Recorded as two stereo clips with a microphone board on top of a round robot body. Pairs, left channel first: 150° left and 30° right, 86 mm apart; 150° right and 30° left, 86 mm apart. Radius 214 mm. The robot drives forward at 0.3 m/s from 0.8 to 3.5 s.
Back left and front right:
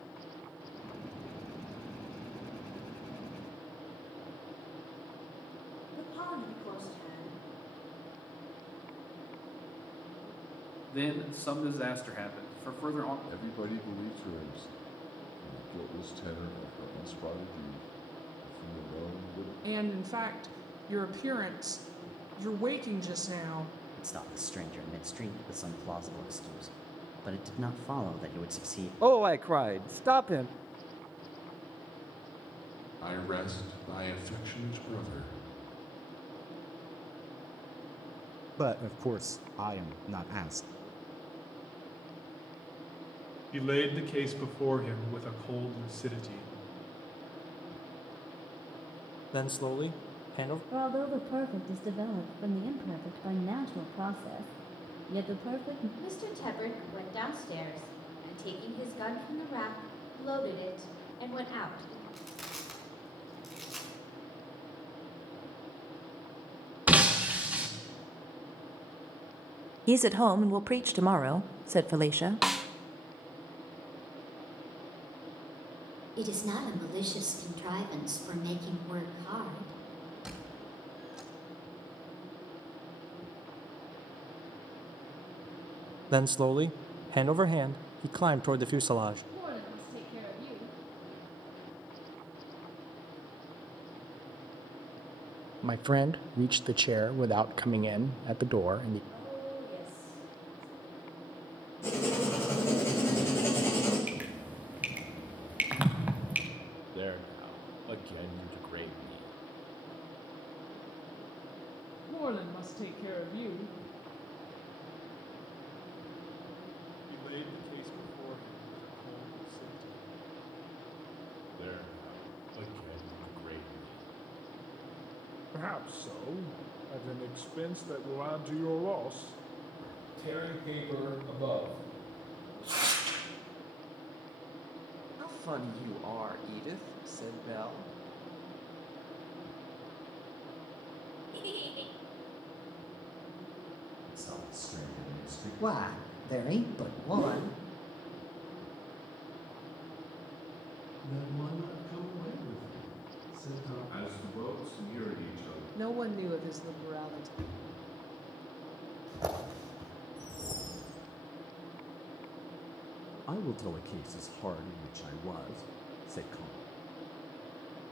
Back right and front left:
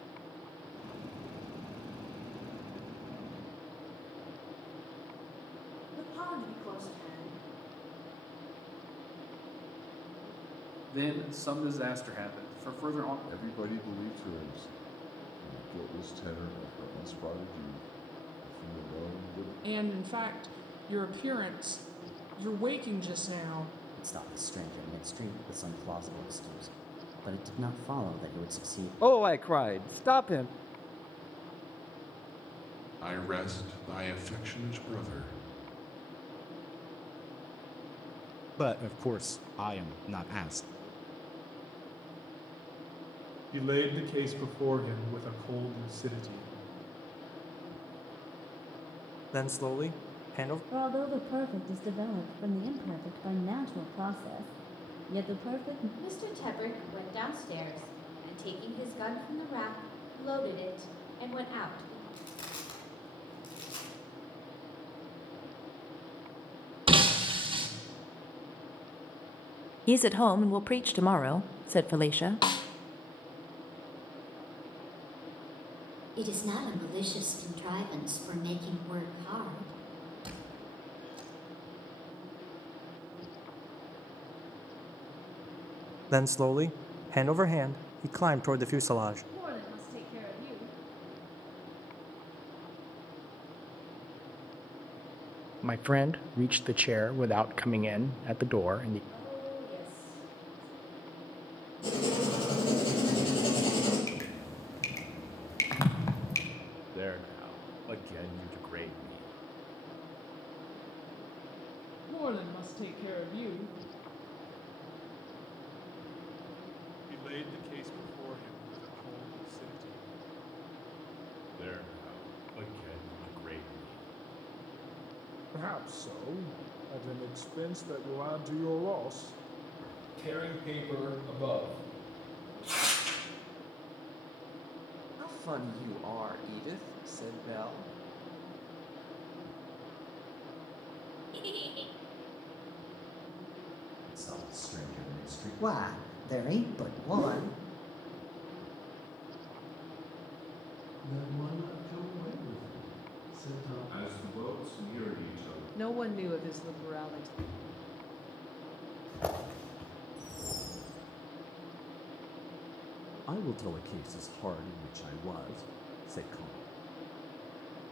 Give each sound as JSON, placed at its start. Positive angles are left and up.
{"t": 6.0, "sound": "a woman speaking", "azimuth_deg": 140, "distance_m": 3.0}
{"t": 10.9, "sound": "a man speaking", "azimuth_deg": 80, "distance_m": 2.5}
{"t": 13.3, "sound": "a man speaking", "azimuth_deg": 175, "distance_m": 1.5}
{"t": 19.6, "sound": "a woman speaking", "azimuth_deg": 10, "distance_m": 1.5}
{"t": 24.0, "sound": "a man speaking", "azimuth_deg": 50, "distance_m": 1.4}
{"t": 29.0, "sound": "a man speaking", "azimuth_deg": -85, "distance_m": 0.6}
{"t": 33.0, "sound": "a man speaking", "azimuth_deg": 120, "distance_m": 3.0}
{"t": 38.6, "sound": "a man speaking", "azimuth_deg": -65, "distance_m": 0.7}
{"t": 43.5, "sound": "a man speaking", "azimuth_deg": 70, "distance_m": 1.8}
{"t": 49.3, "sound": "a man speaking", "azimuth_deg": 155, "distance_m": 0.9}
{"t": 50.7, "sound": "a woman speaking", "azimuth_deg": 0, "distance_m": 1.4}
{"t": 56.0, "sound": "a woman speaking", "azimuth_deg": -175, "distance_m": 3.0}
{"t": 62.1, "sound": "crushing", "azimuth_deg": -120, "distance_m": 4.5}
{"t": 66.9, "sound": "breaking glass", "azimuth_deg": 45, "distance_m": 1.9}
{"t": 69.9, "sound": "a woman speaking", "azimuth_deg": -85, "distance_m": 0.7}
{"t": 72.4, "sound": "a snare drum", "azimuth_deg": -115, "distance_m": 0.7}
{"t": 76.2, "sound": "a woman speaking", "azimuth_deg": 5, "distance_m": 3.0}
{"t": 80.2, "sound": "a squeak", "azimuth_deg": 55, "distance_m": 1.9}
{"t": 86.1, "sound": "a man speaking", "azimuth_deg": -20, "distance_m": 0.5}
{"t": 89.3, "sound": "a woman speaking", "azimuth_deg": -30, "distance_m": 2.5}
{"t": 95.6, "sound": "a man speaking", "azimuth_deg": -40, "distance_m": 0.5}
{"t": 99.1, "sound": "a woman speaking", "azimuth_deg": -85, "distance_m": 5.5}
{"t": 101.8, "sound": "writing", "azimuth_deg": -150, "distance_m": 6.0}
{"t": 104.1, "sound": "dripping", "azimuth_deg": -100, "distance_m": 2.0}
{"t": 106.9, "sound": "a man speaking", "azimuth_deg": -25, "distance_m": 1.2}
{"t": 112.1, "sound": "a woman speaking", "azimuth_deg": -170, "distance_m": 1.2}
{"t": 117.1, "sound": "a man speaking", "azimuth_deg": 125, "distance_m": 2.0}
{"t": 121.6, "sound": "a man speaking", "azimuth_deg": -40, "distance_m": 3.0}
{"t": 125.5, "sound": "a man speaking", "azimuth_deg": 35, "distance_m": 1.1}
{"t": 129.8, "sound": "tearing paper", "azimuth_deg": -55, "distance_m": 8.5}
{"t": 135.2, "sound": "a woman speaking", "azimuth_deg": 0, "distance_m": 1.9}
{"t": 141.3, "sound": "a giggle", "azimuth_deg": 30, "distance_m": 1.7}
{"t": 144.1, "sound": "a man speaking", "azimuth_deg": -55, "distance_m": 5.5}
{"t": 145.6, "sound": "a man speaking", "azimuth_deg": 175, "distance_m": 2.0}
{"t": 147.1, "sound": "a whoosh", "azimuth_deg": -15, "distance_m": 0.9}
{"t": 151.0, "sound": "a woman speaking", "azimuth_deg": -150, "distance_m": 6.5}
{"t": 153.9, "sound": "a man speaking", "azimuth_deg": -175, "distance_m": 9.0}
{"t": 155.8, "sound": "a woman speaking", "azimuth_deg": -75, "distance_m": 1.5}
{"t": 157.4, "sound": "a thud", "azimuth_deg": -75, "distance_m": 2.5}
{"t": 160.2, "sound": "a whoosh", "azimuth_deg": 115, "distance_m": 4.0}
{"t": 163.3, "sound": "a man speaking", "azimuth_deg": -175, "distance_m": 1.1}